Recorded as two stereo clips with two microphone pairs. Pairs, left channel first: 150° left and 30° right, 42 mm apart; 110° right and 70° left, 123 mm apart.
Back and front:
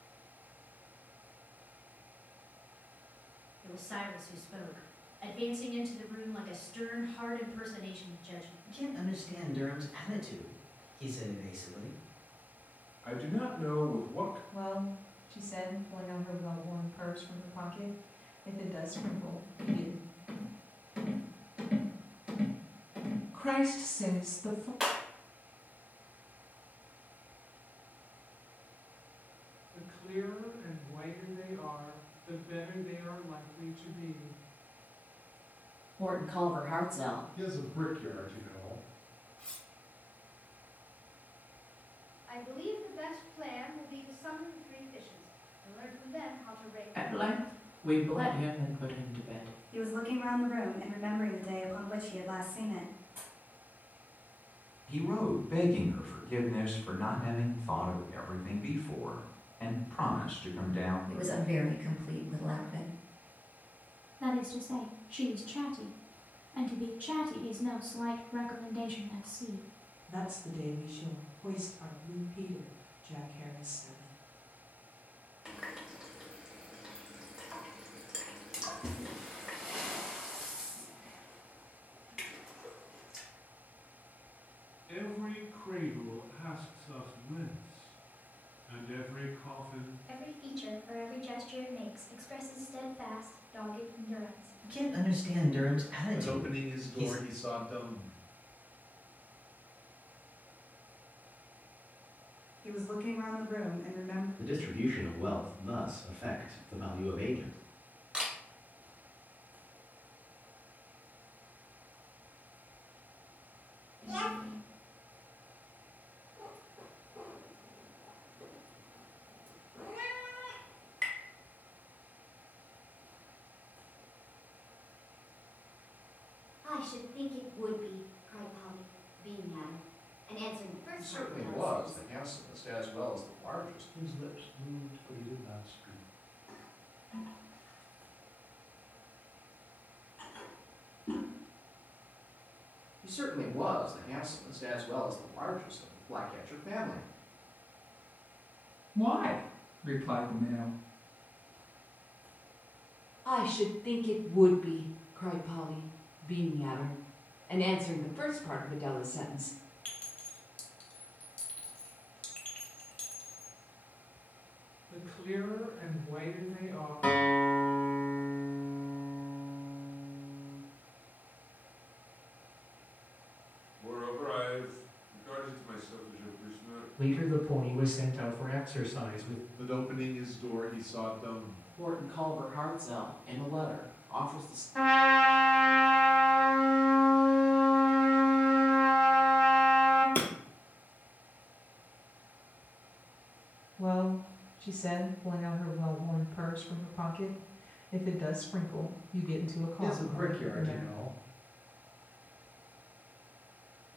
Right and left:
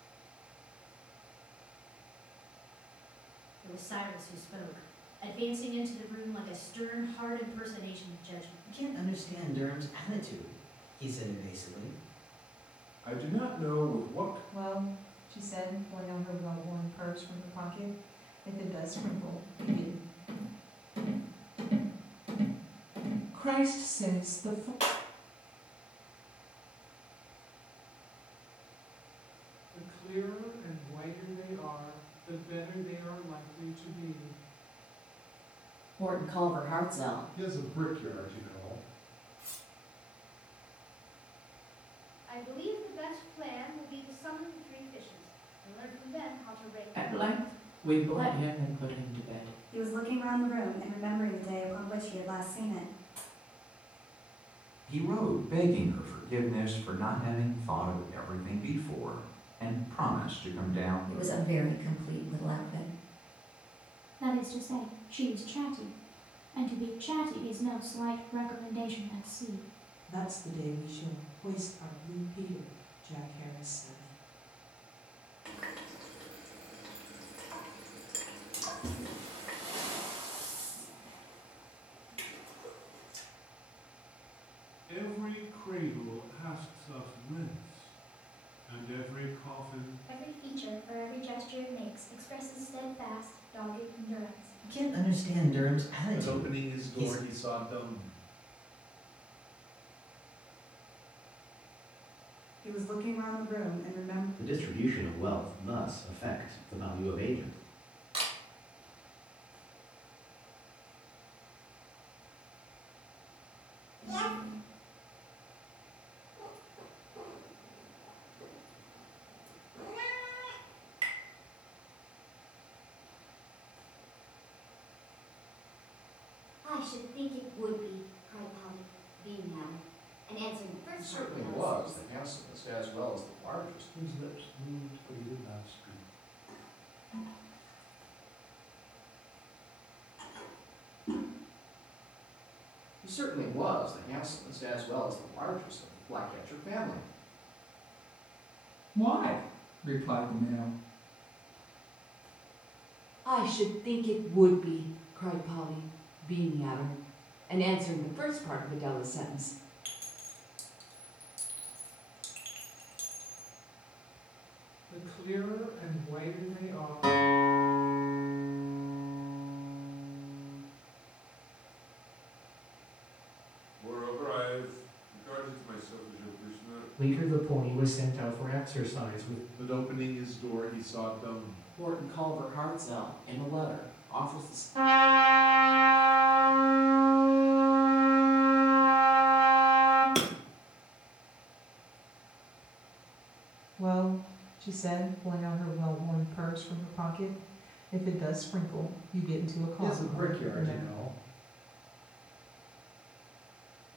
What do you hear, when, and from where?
3.6 s a woman speaking: 60° left, 1.5 m
8.7 s a man speaking: 85° right, 1.2 m
13.0 s a man speaking: 75° left, 1.1 m
14.5 s a woman speaking: 145° left, 1.1 m
18.9 s a rattle: 40° left, 0.9 m
23.3 s a woman speaking: 70° left, 1.6 m
24.8 s breaking glass: 105° right, 0.9 m
29.7 s a woman speaking: 20° right, 1.8 m
36.0 s a woman speaking: 90° right, 1.4 m
37.4 s a man speaking: 145° right, 1.2 m
39.4 s cutlery clinking: 120° left, 0.5 m
42.3 s a woman speaking: straight ahead, 1.4 m
46.9 s a woman speaking: 55° left, 1.2 m
49.7 s a woman speaking: 30° right, 1.9 m
53.1 s a pop: 30° right, 1.9 m
54.9 s a man speaking: 125° left, 1.4 m
61.1 s a woman speaking: 75° right, 1.9 m
64.2 s a woman speaking: straight ahead, 1.7 m
70.1 s a woman speaking: 65° right, 1.7 m
75.5 s a running tap: 5° right, 0.6 m
78.5 s a splash: 50° left, 1.0 m
84.9 s a man speaking: 145° left, 1.6 m
90.1 s a woman speaking: 105° right, 0.9 m
94.6 s a man speaking: 10° left, 1.8 m
96.1 s a man speaking: 40° left, 0.9 m
102.6 s a woman speaking: 145° right, 0.9 m
104.4 s a man speaking: 20° right, 1.8 m
108.1 s a camera shutter: 40° left, 0.7 m
114.0 s a child speaking: 50° right, 1.5 m
116.4 s a cat meowing: 5° right, 1.5 m
121.0 s tapping: 80° left, 0.6 m
126.6 s a woman speaking: 150° left, 1.2 m
131.0 s a man speaking: 65° left, 1.5 m
133.9 s a man speaking: 70° right, 1.1 m
136.5 s a toilet flushing: 165° right, 0.6 m
143.0 s a man speaking: 30° right, 1.2 m
148.9 s a woman speaking: 70° right, 1.9 m
153.2 s a woman speaking: 175° left, 1.1 m
159.8 s a clink: 130° left, 0.6 m
164.9 s a woman speaking: 90° right, 1.4 m
167.0 s a guitar: 120° left, 0.7 m
173.8 s a man speaking: 80° left, 0.9 m
177.0 s a man speaking: 15° left, 1.4 m
179.6 s a man speaking: 10° left, 0.9 m
181.8 s a woman speaking: 75° right, 1.7 m
184.8 s a trumpet: 65° left, 0.7 m
190.2 s breaking glass: 165° left, 0.5 m
193.8 s a woman speaking: 175° left, 1.2 m
199.8 s a man speaking: 80° left, 1.8 m